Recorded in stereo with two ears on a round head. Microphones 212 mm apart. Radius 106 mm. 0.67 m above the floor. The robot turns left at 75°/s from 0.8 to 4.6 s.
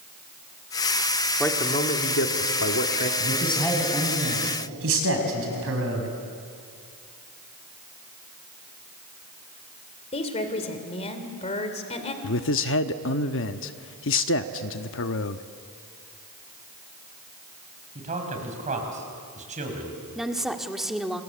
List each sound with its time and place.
1.4 s a man speaking: 175° left, 2 m; by 3.1 s 45° left, 2 m
3.2 s a man speaking: 45° left, 4.5 m; by 6.1 s 60° right, 4.5 m
10.1 s a woman speaking: 25° left (ahead or behind), 3 m
12.2 s a man speaking: 55° left (ahead or behind), 0.9 m
17.9 s a man speaking: 30° right (ahead or behind), 4.5 m
20.1 s a woman speaking: centre (ahead or behind), 1.7 m